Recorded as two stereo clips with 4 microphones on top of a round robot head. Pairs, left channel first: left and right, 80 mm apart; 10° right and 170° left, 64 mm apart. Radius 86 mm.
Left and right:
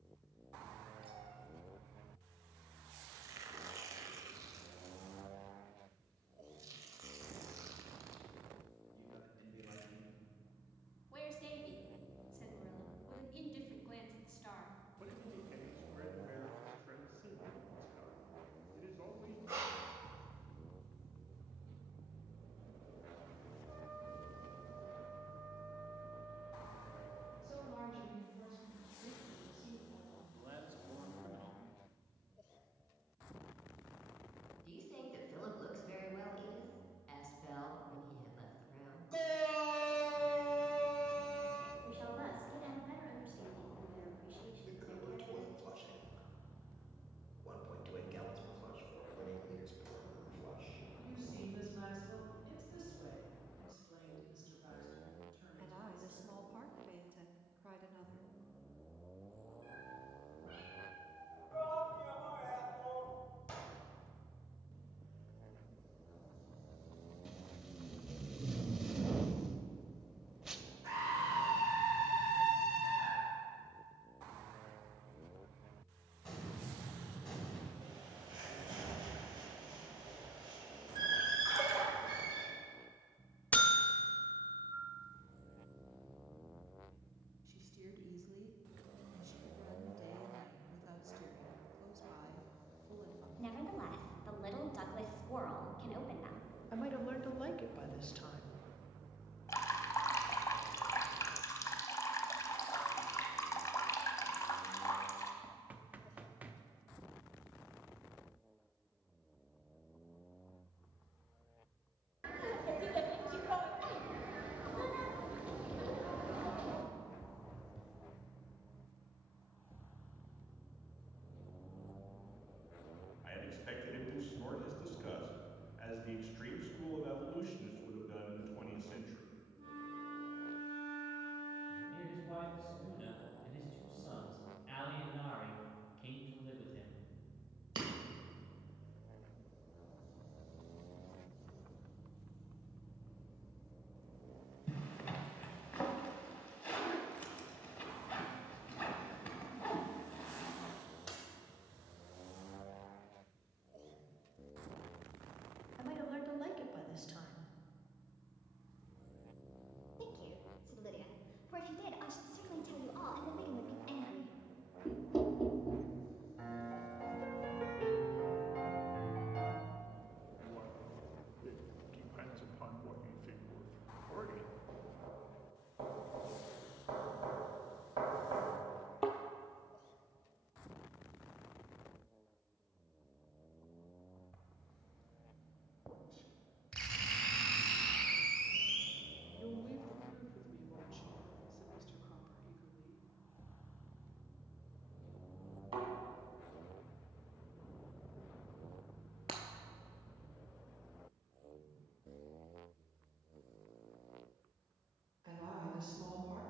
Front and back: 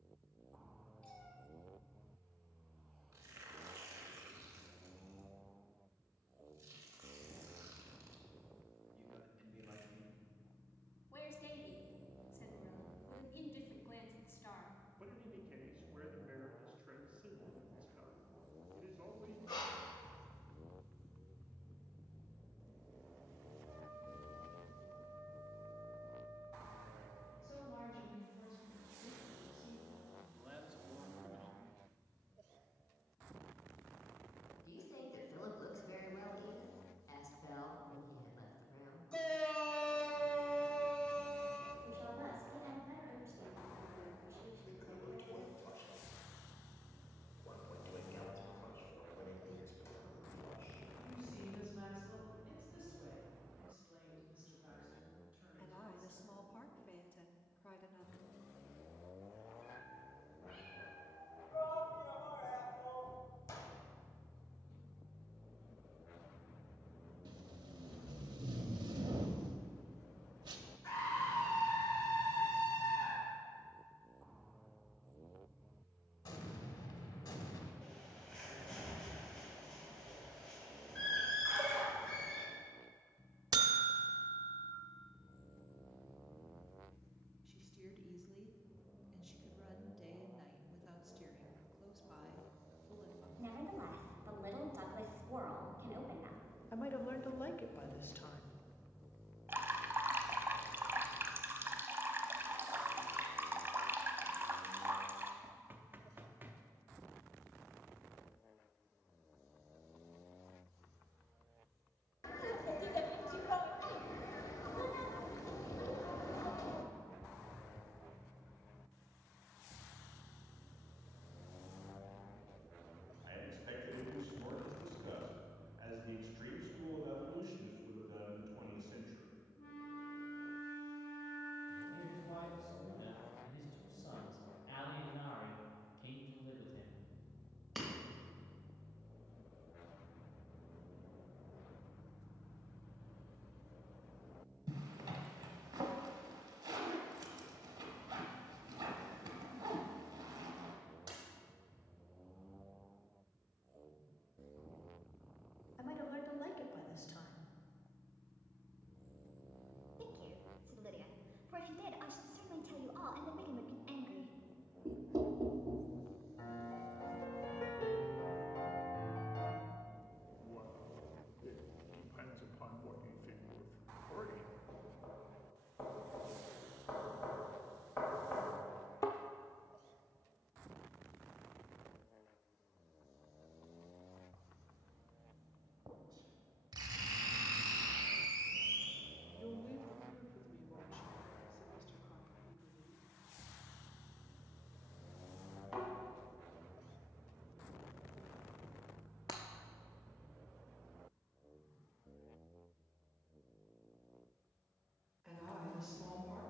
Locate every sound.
1.0 s a cat meowing: 85° right, 0.8 m
3.1 s tearing paper: 140° right, 0.7 m
8.9 s a man speaking: 115° right, 1.8 m
11.1 s a woman speaking: 10° left, 1.6 m
15.0 s a man speaking: 130° right, 1.4 m
19.5 s breathing: 30° right, 0.9 m
23.7 s a trumpet: 130° right, 1.7 m
27.4 s a woman speaking: 5° right, 2.5 m
30.3 s a man speaking: 125° right, 1.2 m
34.6 s a woman speaking: 10° left, 2.0 m
39.1 s a shout: 30° left, 1.2 m
41.9 s a woman speaking: 155° right, 1.7 m
44.7 s a toilet flushing: 10° right, 1.6 m
51.0 s a woman speaking: 120° right, 3 m
55.6 s a woman speaking: 40° right, 0.8 m
59.6 s a cat meowing: 85° right, 3.5 m
61.5 s a shout: straight ahead, 1.6 m
63.5 s a gunshot: 15° left, 1.2 m
67.2 s tape being pulled: 175° right, 0.5 m
70.8 s a scream: 35° right, 3 m
76.2 s an explosion: 5° left, 1.2 m
77.8 s a bird: 85° right, 2.5 m
81.5 s a splash: 135° right, 1.7 m
83.5 s a buzzer: 165° left, 0.6 m
87.5 s a woman speaking: 105° right, 0.8 m
93.4 s a woman speaking: 170° left, 1.6 m
96.7 s a woman speaking: 20° left, 0.8 m
99.5 s dripping: 130° left, 0.9 m
105.4 s knocking: 150° right, 0.8 m
112.2 s laughter: 20° right, 1.1 m
117.2 s footsteps: 5° right, 0.9 m
123.2 s a man speaking: straight behind, 3 m
129.6 s a flute: 60° right, 2.5 m
131.9 s a man speaking: 5° left, 2.5 m
137.8 s breaking glass: 100° right, 1.7 m
144.7 s a zipper: 160° left, 1.1 m
151.1 s a dropped coin: 175° left, 1.8 m
155.8 s a woman speaking: 15° right, 1.4 m
160.0 s a woman speaking: 135° left, 0.8 m
164.8 s knocking: straight behind, 0.6 m
166.4 s a piano: 15° right, 1.7 m
170.3 s a man speaking: 15° right, 0.9 m
174.7 s knocking: 70° right, 2 m
179.0 s a thud: 5° left, 0.6 m
184.3 s writing: 170° left, 1.4 m
189.3 s a woman speaking: 10° left, 0.9 m
195.7 s a thud: 105° right, 2.5 m
199.3 s breaking glass: 60° right, 0.5 m
205.2 s a woman speaking: 105° right, 1.8 m